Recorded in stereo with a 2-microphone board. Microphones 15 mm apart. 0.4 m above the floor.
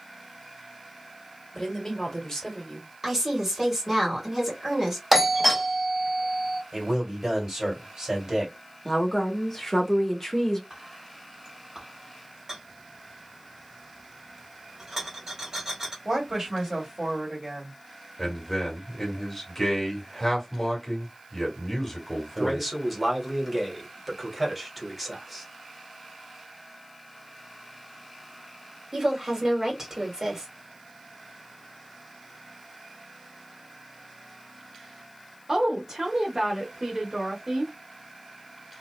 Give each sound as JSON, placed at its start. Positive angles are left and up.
{"t": 1.5, "sound": "a woman speaking", "side_deg": 35, "distance_m": 1.2}
{"t": 3.0, "sound": "a woman speaking", "side_deg": -25, "distance_m": 2.0}
{"t": 5.1, "sound": "a doorbell", "side_deg": -10, "distance_m": 1.2}
{"t": 6.7, "sound": "a man speaking", "side_deg": -50, "distance_m": 1.8}
{"t": 8.8, "sound": "a woman speaking", "side_deg": 20, "distance_m": 0.9}
{"t": 10.7, "sound": "whispering", "side_deg": -45, "distance_m": 1.8}
{"t": 12.5, "sound": "a rattle", "side_deg": -40, "distance_m": 1.9}
{"t": 16.1, "sound": "a woman speaking", "side_deg": -40, "distance_m": 1.7}
{"t": 18.2, "sound": "a man speaking", "side_deg": 20, "distance_m": 1.6}
{"t": 22.4, "sound": "a man speaking", "side_deg": -10, "distance_m": 1.1}
{"t": 28.9, "sound": "a woman speaking", "side_deg": -40, "distance_m": 1.5}
{"t": 35.5, "sound": "a woman speaking", "side_deg": -40, "distance_m": 1.0}